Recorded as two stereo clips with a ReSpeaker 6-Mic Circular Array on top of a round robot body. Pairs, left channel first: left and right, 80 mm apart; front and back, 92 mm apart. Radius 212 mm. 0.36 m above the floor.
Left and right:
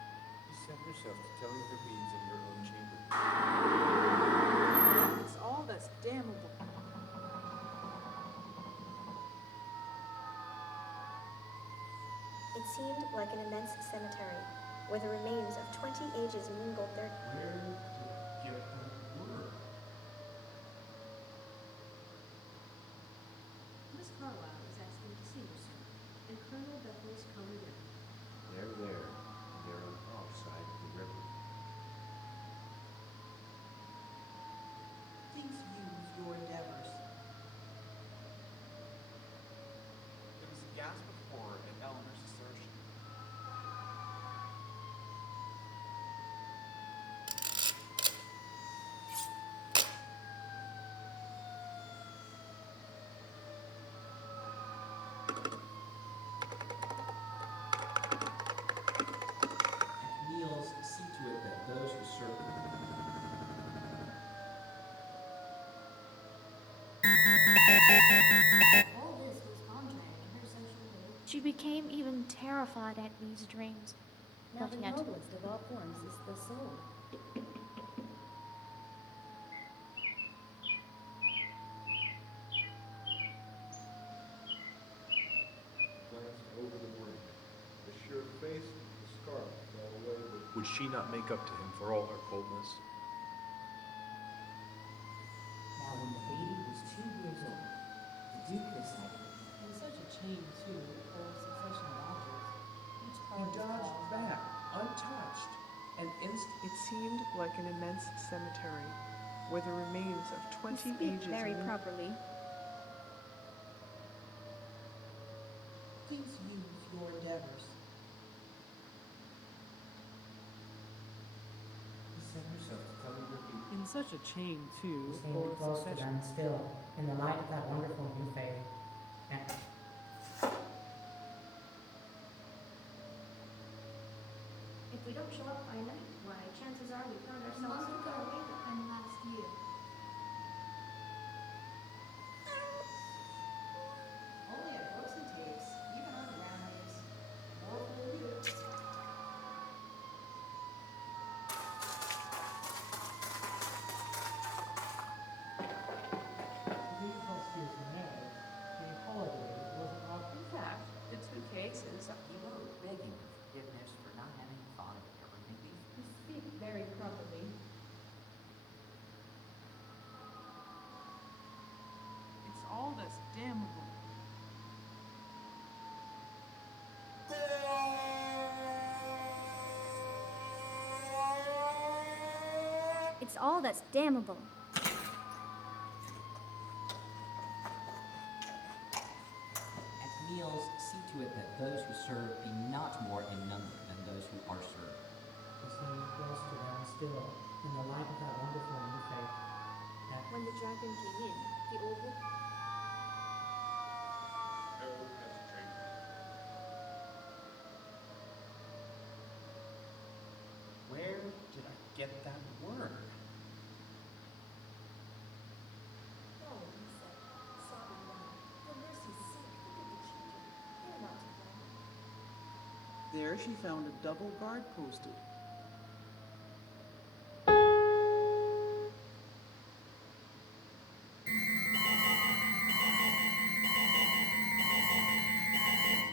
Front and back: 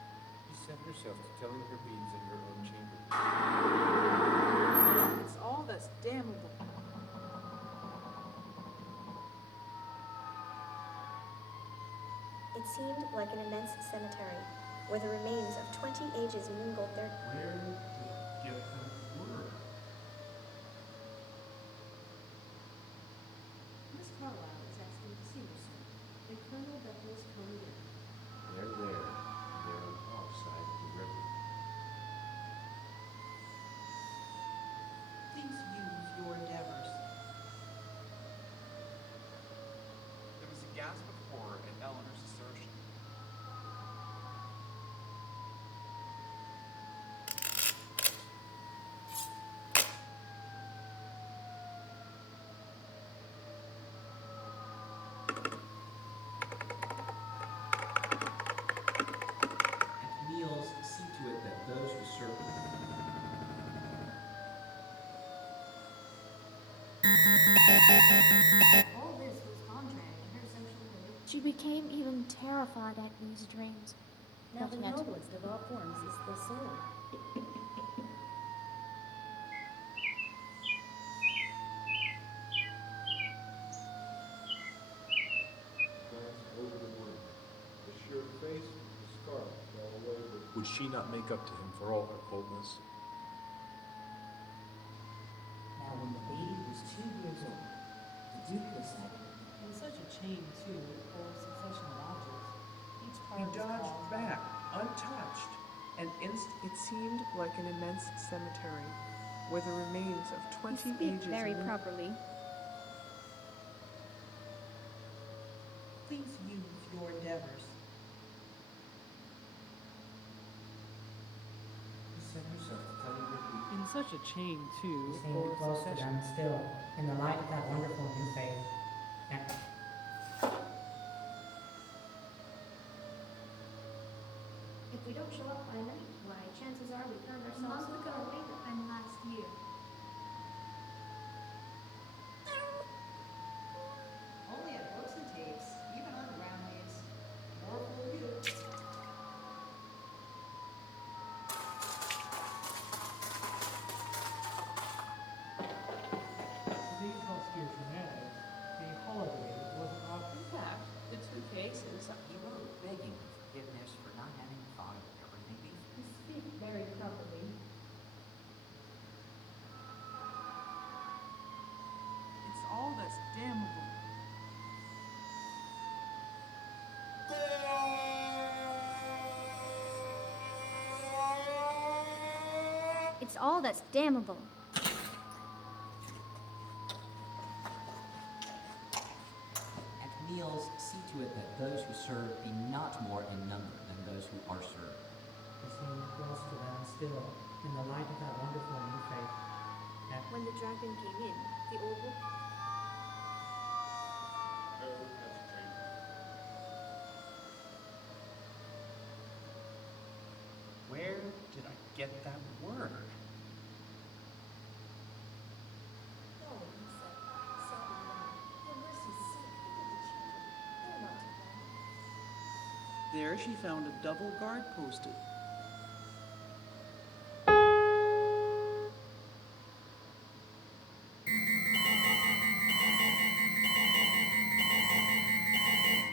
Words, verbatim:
You sent yourself to telling her beings in your own chamber. It's all that's damnable. It seemed like an immense cemetery, where the remains of twenty ages mingled their... Where the different were? Miss Carlyle is asking to see you soon. And Colonel Douglas Coney. They're there. They're on the offside of the river. Please use your endeavors. There was a gasp of horror at Eleanor's assertion. She became even terrified at these dreams. Now the noblest of all forms is the soul. Glance over the room. The sure face, the scarf fell away. Would she not make up to him for all her coldness? Now when the baby was two years old, the Duke decided, in such a chain too, or succession of objects, each part he dodged back, untouched, and inst it seemed like an immense cemetery, where the remains of twenty you speak ages very properly. Please use your endeavors. You sent yourself to tell me what you... In such a chain too, or succession. Still, in the light of that wonderful new faith. And if we don't show up by night, why, chances are we found ourselves... A month ago, and last year. Only at books and tapes, even on ground leaves. More for you. These austere fanatics, being holiday was an option. In fact, the two cases, he wrote begging for forgiveness for not having thought of everything before. You speak very properly. It's all that's damnable. It's all that's damnable. At meals, see to it that those who serve be not more in number than those who are served. The same close to them still, in the light of that wonderful new faith. That when the dragon came in, the old book. Where did I get that word? Oh, he said, sobbing down. For mercy's sake, look at the children. They're not to blame. There she found a double guard posted.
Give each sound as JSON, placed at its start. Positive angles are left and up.
{"t": 0.5, "sound": "a man speaking", "azimuth_deg": 110, "distance_m": 3.0}
{"t": 3.1, "sound": "a siren", "azimuth_deg": -30, "distance_m": 7.5}
{"t": 5.2, "sound": "a woman speaking", "azimuth_deg": -45, "distance_m": 1.7}
{"t": 6.6, "sound": "knocking", "azimuth_deg": 30, "distance_m": 9.5}
{"t": 12.5, "sound": "a woman speaking", "azimuth_deg": 125, "distance_m": 2.0}
{"t": 17.2, "sound": "a man speaking", "azimuth_deg": -50, "distance_m": 6.0}
{"t": 23.9, "sound": "a woman speaking", "azimuth_deg": -5, "distance_m": 6.5}
{"t": 28.5, "sound": "a man speaking", "azimuth_deg": 40, "distance_m": 3.5}
{"t": 35.3, "sound": "a woman speaking", "azimuth_deg": -40, "distance_m": 4.5}
{"t": 40.4, "sound": "a woman speaking", "azimuth_deg": 90, "distance_m": 3.5}
{"t": 47.3, "sound": "a camera shutter", "azimuth_deg": -70, "distance_m": 1.1}
{"t": 49.1, "sound": "cutlery clinking", "azimuth_deg": 5, "distance_m": 2.0}
{"t": 55.3, "sound": "typing on a keyboard", "azimuth_deg": -70, "distance_m": 1.0}
{"t": 60.0, "sound": "a man speaking", "azimuth_deg": -45, "distance_m": 7.0}
{"t": 62.4, "sound": "a gunshot", "azimuth_deg": -30, "distance_m": 6.5}
{"t": 67.0, "sound": "an alarm", "azimuth_deg": 165, "distance_m": 0.6}
{"t": 68.9, "sound": "a woman speaking", "azimuth_deg": -55, "distance_m": 4.5}
{"t": 71.3, "sound": "a woman speaking", "azimuth_deg": -10, "distance_m": 1.3}
{"t": 74.5, "sound": "a woman speaking", "azimuth_deg": 60, "distance_m": 2.5}
{"t": 77.1, "sound": "knocking", "azimuth_deg": 5, "distance_m": 3.5}
{"t": 79.5, "sound": "a bird", "azimuth_deg": 95, "distance_m": 0.7}
{"t": 86.0, "sound": "a man speaking", "azimuth_deg": 0, "distance_m": 8.5}
{"t": 90.5, "sound": "a man speaking", "azimuth_deg": -15, "distance_m": 1.6}
{"t": 95.8, "sound": "a man speaking", "azimuth_deg": 55, "distance_m": 9.5}
{"t": 99.6, "sound": "a man speaking", "azimuth_deg": -55, "distance_m": 3.5}
{"t": 103.4, "sound": "a woman speaking", "azimuth_deg": -65, "distance_m": 3.0}
{"t": 106.6, "sound": "a woman speaking", "azimuth_deg": 35, "distance_m": 1.2}
{"t": 110.7, "sound": "a woman speaking", "azimuth_deg": 125, "distance_m": 0.9}
{"t": 116.1, "sound": "a woman speaking", "azimuth_deg": -60, "distance_m": 4.0}
{"t": 122.2, "sound": "a man speaking", "azimuth_deg": 55, "distance_m": 10.0}
{"t": 123.7, "sound": "a man speaking", "azimuth_deg": 60, "distance_m": 0.9}
{"t": 125.1, "sound": "a man speaking", "azimuth_deg": -40, "distance_m": 8.0}
{"t": 129.5, "sound": "chopping", "azimuth_deg": 35, "distance_m": 7.0}
{"t": 134.9, "sound": "a woman speaking", "azimuth_deg": 15, "distance_m": 7.5}
{"t": 137.5, "sound": "a woman speaking", "azimuth_deg": -60, "distance_m": 4.5}
{"t": 142.4, "sound": "a cat meowing", "azimuth_deg": -135, "distance_m": 0.5}
{"t": 144.5, "sound": "a woman speaking", "azimuth_deg": -50, "distance_m": 5.0}
{"t": 148.4, "sound": "a splash", "azimuth_deg": 95, "distance_m": 1.2}
{"t": 151.5, "sound": "running footsteps", "azimuth_deg": 55, "distance_m": 9.0}
{"t": 156.9, "sound": "a man speaking", "azimuth_deg": -60, "distance_m": 3.0}
{"t": 160.3, "sound": "a woman speaking", "azimuth_deg": 40, "distance_m": 3.5}
{"t": 162.2, "sound": "a man speaking", "azimuth_deg": -35, "distance_m": 4.5}
{"t": 166.0, "sound": "a woman speaking", "azimuth_deg": -10, "distance_m": 3.5}
{"t": 172.4, "sound": "a woman speaking", "azimuth_deg": -145, "distance_m": 1.5}
{"t": 177.3, "sound": "a shout", "azimuth_deg": -35, "distance_m": 3.5}
{"t": 183.2, "sound": "a woman speaking", "azimuth_deg": -65, "distance_m": 0.8}
{"t": 184.7, "sound": "chewing", "azimuth_deg": 40, "distance_m": 4.5}
{"t": 190.0, "sound": "a man speaking", "azimuth_deg": 125, "distance_m": 3.5}
{"t": 195.6, "sound": "a man speaking", "azimuth_deg": -55, "distance_m": 7.5}
{"t": 200.3, "sound": "a woman speaking", "azimuth_deg": 115, "distance_m": 2.0}
{"t": 202.2, "sound": "a flute", "azimuth_deg": 15, "distance_m": 6.0}
{"t": 204.8, "sound": "a man speaking", "azimuth_deg": 5, "distance_m": 8.0}
{"t": 210.9, "sound": "a man speaking", "azimuth_deg": 100, "distance_m": 3.0}
{"t": 216.4, "sound": "a woman speaking", "azimuth_deg": 55, "distance_m": 9.5}
{"t": 223.1, "sound": "a woman speaking", "azimuth_deg": 95, "distance_m": 1.4}
{"t": 227.5, "sound": "a piano", "azimuth_deg": 85, "distance_m": 1.1}
{"t": 231.3, "sound": "an alarm", "azimuth_deg": -35, "distance_m": 6.5}